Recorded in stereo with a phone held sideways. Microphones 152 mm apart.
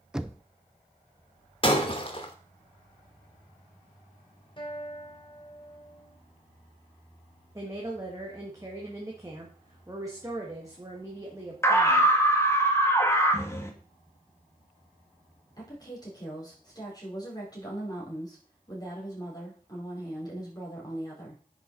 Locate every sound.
0.1 s knocking: 5° right (ahead or behind), 0.5 m
1.6 s breaking glass: 35° left (ahead or behind), 1.3 m
4.6 s a guitar: 35° left (ahead or behind), 3 m
7.5 s a woman speaking: 20° right (ahead or behind), 1.8 m
11.6 s a scream: 15° left (ahead or behind), 1.9 m
15.6 s a woman speaking: 25° left (ahead or behind), 4.5 m